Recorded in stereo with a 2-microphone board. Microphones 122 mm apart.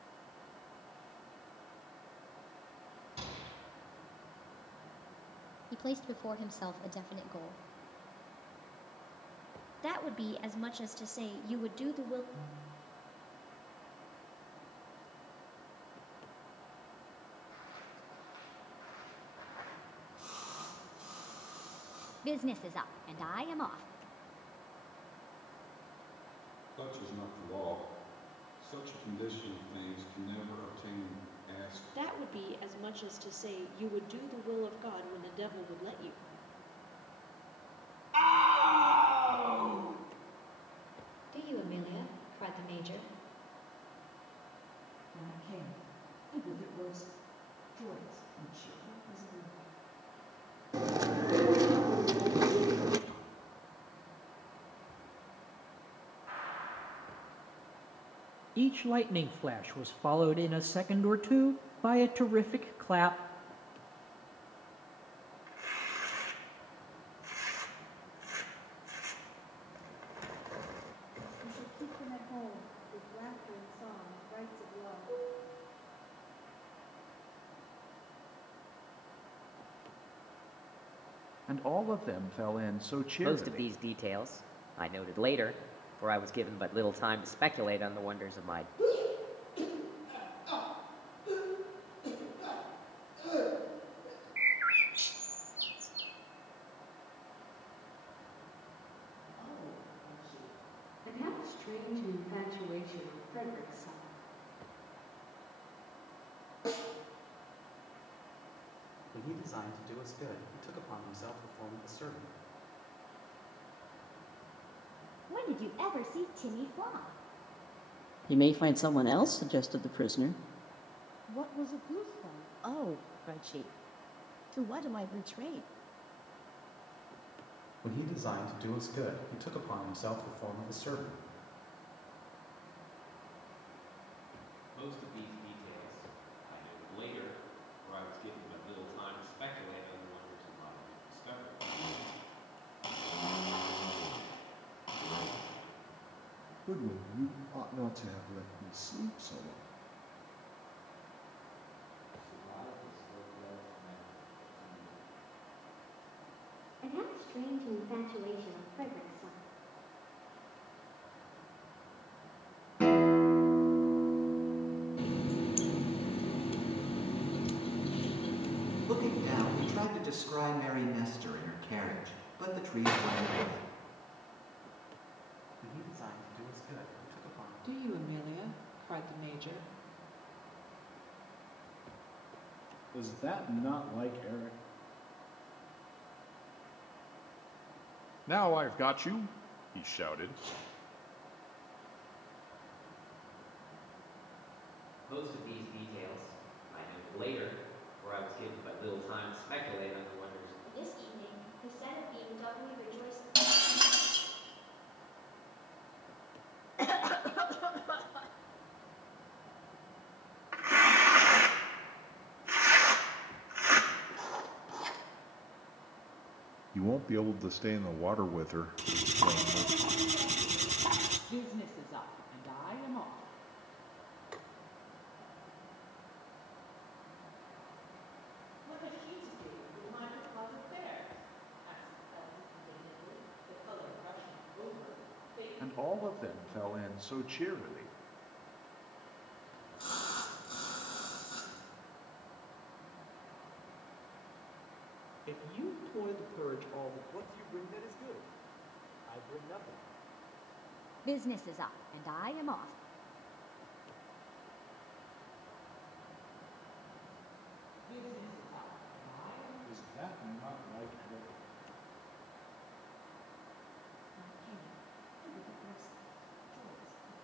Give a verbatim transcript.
He placed before himself a definite goal. That would be as much as to say you would do the will. Business is up, and I am off. Such is not the law. Such a condition of things can never obtain ask. That would be as much as to say you would do the will of God when the devil would let you. Oh! Do you, Amelia? Cried the Major. My king, and if it was joyous and cheerful as it would. Each lightning flash was followed in a second or two by a terrific clap. We shall keep them at home with laughter and song and rites of love. And all of them fell in so cheerily. Most of these details I noted later, for I was given but little time to speculate on the wonders of my... Oh, was she? And how strange an infatuation on Frederick's side. When he designed to do us good, he took upon himself the form of a servant. When did you ever see Timmy fly? He may find someone else, suggested the prisoner. What was a goose fight? Oh, cried she. To what am I betrayed? When he designed to do us good, he took upon himself the form of a servant. Most of these details I noted later, for I was given but little time to speculate on the wonders of my new discovery. Goodwin, you ought not to have let me sleep so long. Survive is still better to men than to me. And how strange an infatuation on Frederick's side. Looking down, he tried to descry Mary Nestor in her carriage, but the trees were in the way. When he designed to do us good, he took upon... Do you, Amelia? Cried the Major. Is that not like Eric? Now I've got you, he shouted. Most of these details I noted later, for I was given but little time to speculate on the wonders. This evening, the Cenobite doubly rejoiced. You won't be able to stay in the water with her. Business is up, and I am off. What has she to do with my papa's affairs? Asked Elsie indignantly, the color rushing over her face. And all of them fell in so cheerily. If you employ the purge all the... What do you bring that is good? I bring nothing. Business is up, and I am off. Business is up, and I am... Is that not like Eric? My king, and if it was joyous.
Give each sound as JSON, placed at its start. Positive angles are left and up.
{"t": 3.2, "sound": "a gunshot", "side_deg": -55, "distance_m": 6.0}
{"t": 5.7, "sound": "a woman speaking", "side_deg": 35, "distance_m": 0.7}
{"t": 9.8, "sound": "a woman speaking", "side_deg": -5, "distance_m": 1.0}
{"t": 12.3, "sound": "a piano", "side_deg": -75, "distance_m": 3.0}
{"t": 17.5, "sound": "footsteps", "side_deg": 40, "distance_m": 9.0}
{"t": 19.9, "sound": "a splash", "side_deg": -10, "distance_m": 6.5}
{"t": 22.2, "sound": "a woman speaking", "side_deg": 5, "distance_m": 0.5}
{"t": 26.8, "sound": "a man speaking", "side_deg": 50, "distance_m": 8.5}
{"t": 31.9, "sound": "a woman speaking", "side_deg": -70, "distance_m": 1.5}
{"t": 38.1, "sound": "a scream", "side_deg": -75, "distance_m": 3.0}
{"t": 41.3, "sound": "a woman speaking", "side_deg": 65, "distance_m": 2.0}
{"t": 45.1, "sound": "a woman speaking", "side_deg": 5, "distance_m": 4.5}
{"t": 50.7, "sound": "chewing", "side_deg": -30, "distance_m": 0.6}
{"t": 53.1, "sound": "a whoosh", "side_deg": 75, "distance_m": 5.0}
{"t": 56.3, "sound": "a gunshot", "side_deg": -20, "distance_m": 9.5}
{"t": 58.6, "sound": "a man speaking", "side_deg": -20, "distance_m": 0.5}
{"t": 65.5, "sound": "tearing paper", "side_deg": -30, "distance_m": 1.3}
{"t": 71.4, "sound": "a woman speaking", "side_deg": 25, "distance_m": 1.9}
{"t": 75.1, "sound": "a piano", "side_deg": -10, "distance_m": 4.5}
{"t": 81.5, "sound": "a man speaking", "side_deg": -10, "distance_m": 0.6}
{"t": 83.2, "sound": "a man speaking", "side_deg": -20, "distance_m": 0.6}
{"t": 88.8, "sound": "a shout", "side_deg": 50, "distance_m": 8.0}
{"t": 94.4, "sound": "a bird", "side_deg": -20, "distance_m": 0.5}
{"t": 99.4, "sound": "a woman speaking", "side_deg": 80, "distance_m": 5.5}
{"t": 101.0, "sound": "a woman speaking", "side_deg": 35, "distance_m": 8.0}
{"t": 106.7, "sound": "a snare drum", "side_deg": 30, "distance_m": 4.0}
{"t": 109.1, "sound": "a man speaking", "side_deg": 30, "distance_m": 2.5}
{"t": 115.3, "sound": "a woman speaking", "side_deg": -50, "distance_m": 0.9}
{"t": 118.3, "sound": "a woman speaking", "side_deg": 35, "distance_m": 0.6}
{"t": 121.3, "sound": "a woman speaking", "side_deg": 35, "distance_m": 0.9}
{"t": 122.6, "sound": "a woman speaking", "side_deg": -10, "distance_m": 0.6}
{"t": 127.8, "sound": "a man speaking", "side_deg": 45, "distance_m": 3.0}
{"t": 134.8, "sound": "a man speaking", "side_deg": 55, "distance_m": 5.5}
{"t": 141.6, "sound": "a blender", "side_deg": 45, "distance_m": 1.1}
{"t": 146.7, "sound": "a man speaking", "side_deg": -25, "distance_m": 1.2}
{"t": 152.1, "sound": "a man speaking", "side_deg": 80, "distance_m": 6.5}
{"t": 156.8, "sound": "a woman speaking", "side_deg": -20, "distance_m": 2.0}
{"t": 162.8, "sound": "a guitar", "side_deg": 15, "distance_m": 4.0}
{"t": 165.0, "sound": "a running tap", "side_deg": 50, "distance_m": 0.6}
{"t": 168.9, "sound": "a man speaking", "side_deg": -35, "distance_m": 5.5}
{"t": 172.8, "sound": "an explosion", "side_deg": 10, "distance_m": 2.0}
{"t": 175.6, "sound": "a man speaking", "side_deg": -20, "distance_m": 4.0}
{"t": 177.6, "sound": "a woman speaking", "side_deg": -45, "distance_m": 1.6}
{"t": 182.9, "sound": "a man speaking", "side_deg": 15, "distance_m": 1.3}
{"t": 188.3, "sound": "a man speaking", "side_deg": 20, "distance_m": 0.6}
{"t": 190.3, "sound": "chopping", "side_deg": -45, "distance_m": 7.0}
{"t": 195.1, "sound": "a man speaking", "side_deg": 20, "distance_m": 8.0}
{"t": 200.7, "sound": "a woman speaking", "side_deg": 45, "distance_m": 7.5}
{"t": 203.3, "sound": "breaking glass", "side_deg": -40, "distance_m": 2.5}
{"t": 206.8, "sound": "a cough", "side_deg": 20, "distance_m": 0.8}
{"t": 210.5, "sound": "tearing paper", "side_deg": -20, "distance_m": 1.4}
{"t": 214.1, "sound": "writing", "side_deg": -5, "distance_m": 2.0}
{"t": 216.7, "sound": "a man speaking", "side_deg": -25, "distance_m": 0.6}
{"t": 218.8, "sound": "cutlery clinking", "side_deg": -75, "distance_m": 0.7}
{"t": 221.3, "sound": "a woman speaking", "side_deg": 45, "distance_m": 1.3}
{"t": 224.3, "sound": "tapping", "side_deg": -10, "distance_m": 1.2}
{"t": 228.7, "sound": "a woman speaking", "side_deg": -30, "distance_m": 8.0}
{"t": 235.6, "sound": "a man speaking", "side_deg": -10, "distance_m": 1.3}
{"t": 239.5, "sound": "a splash", "side_deg": 50, "distance_m": 3.0}
{"t": 245.3, "sound": "a woman speaking", "side_deg": 70, "distance_m": 2.0}
{"t": 247.1, "sound": "a man speaking", "side_deg": 20, "distance_m": 1.9}
{"t": 251.1, "sound": "a woman speaking", "side_deg": 25, "distance_m": 0.7}
{"t": 257.9, "sound": "a woman speaking", "side_deg": 75, "distance_m": 6.0}
{"t": 259.6, "sound": "a man speaking", "side_deg": -5, "distance_m": 4.0}
{"t": 264.2, "sound": "a woman speaking", "side_deg": -10, "distance_m": 4.5}